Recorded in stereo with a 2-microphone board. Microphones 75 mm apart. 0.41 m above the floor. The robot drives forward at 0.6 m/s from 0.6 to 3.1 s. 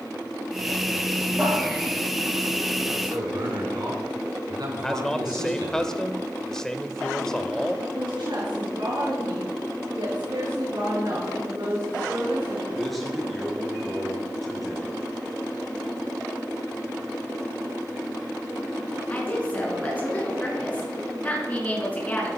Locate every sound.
1.4 s a cupboard door: 15° right (ahead or behind), 6.5 m
3.0 s a man speaking: 60° right (ahead or behind), 5 m
4.8 s a man speaking: 5° left (ahead or behind), 1.2 m
8.0 s a woman speaking: 80° right, 6 m
12.7 s a man speaking: centre (ahead or behind), 5 m
19.1 s a woman speaking: 20° left (ahead or behind), 5 m